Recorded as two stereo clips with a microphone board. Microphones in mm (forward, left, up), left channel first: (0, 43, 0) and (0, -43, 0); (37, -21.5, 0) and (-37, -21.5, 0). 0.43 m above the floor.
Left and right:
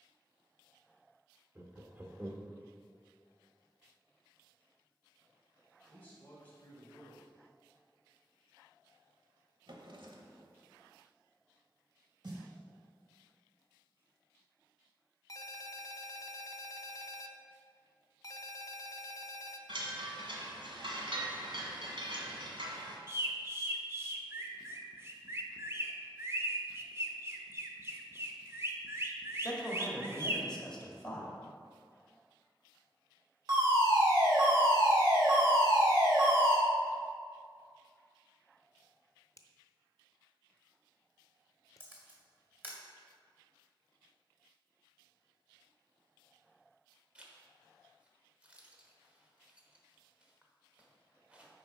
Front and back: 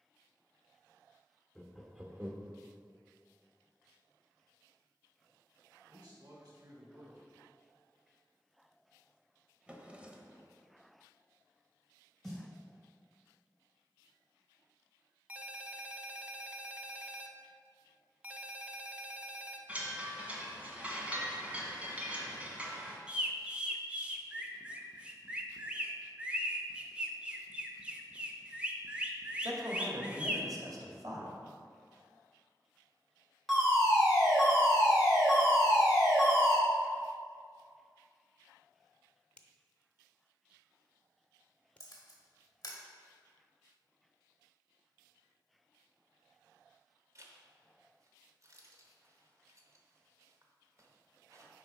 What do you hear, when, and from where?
1.6 s laughter: 80° right, 0.8 m; by 2.6 s 150° right, 1.0 m
5.9 s a man speaking: 155° left, 3 m
9.7 s a drawer: 105° right, 0.9 m
12.2 s a snare drum: 85° right, 3 m
15.3 s a ringtone: 115° left, 0.5 m
19.7 s a chime: 110° right, 1.6 m
23.1 s a bird: 120° right, 0.8 m
29.4 s a man speaking: 170° left, 1.9 m
33.5 s a fire alarm: 90° right, 3 m
39.4 s a finger snap: 65° left, 0.7 m
41.8 s a camera shutter: 25° right, 1.9 m
47.1 s a zipper: 160° right, 1.2 m